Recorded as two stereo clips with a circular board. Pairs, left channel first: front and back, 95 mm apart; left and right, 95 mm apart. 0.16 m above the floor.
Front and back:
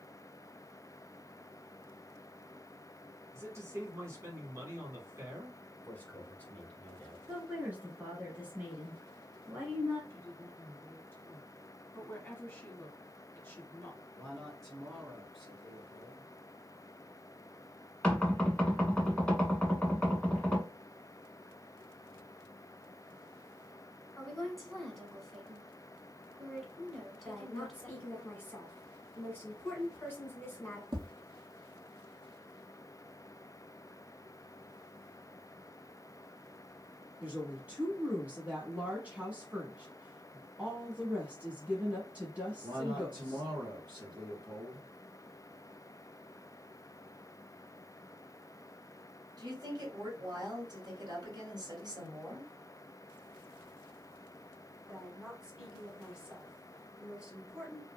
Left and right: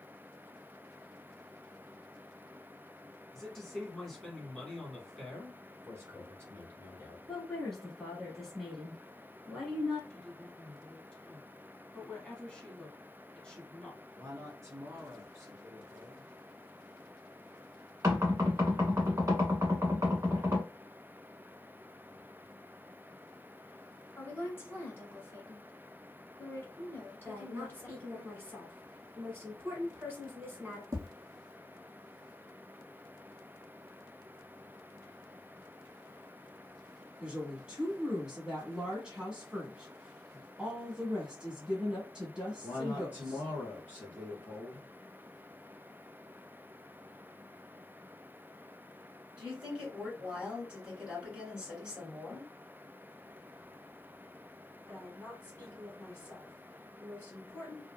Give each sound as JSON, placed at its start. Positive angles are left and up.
{"t": 3.3, "sound": "a man speaking", "azimuth_deg": 170, "distance_m": 1.2}
{"t": 5.8, "sound": "a man speaking", "azimuth_deg": -55, "distance_m": 1.2}
{"t": 7.3, "sound": "a woman speaking", "azimuth_deg": 170, "distance_m": 1.1}
{"t": 10.1, "sound": "a woman speaking", "azimuth_deg": 30, "distance_m": 1.4}
{"t": 14.1, "sound": "a man speaking", "azimuth_deg": -85, "distance_m": 1.7}
{"t": 18.0, "sound": "knocking", "azimuth_deg": -75, "distance_m": 0.9}
{"t": 24.2, "sound": "a woman speaking", "azimuth_deg": 85, "distance_m": 1.2}
{"t": 27.2, "sound": "a woman speaking", "azimuth_deg": -45, "distance_m": 1.4}
{"t": 30.9, "sound": "tapping", "azimuth_deg": -140, "distance_m": 1.0}
{"t": 37.2, "sound": "a woman speaking", "azimuth_deg": -150, "distance_m": 1.1}
{"t": 42.6, "sound": "a man speaking", "azimuth_deg": -165, "distance_m": 2.0}
{"t": 49.4, "sound": "a woman speaking", "azimuth_deg": -170, "distance_m": 2.0}
{"t": 54.9, "sound": "a woman speaking", "azimuth_deg": 110, "distance_m": 1.4}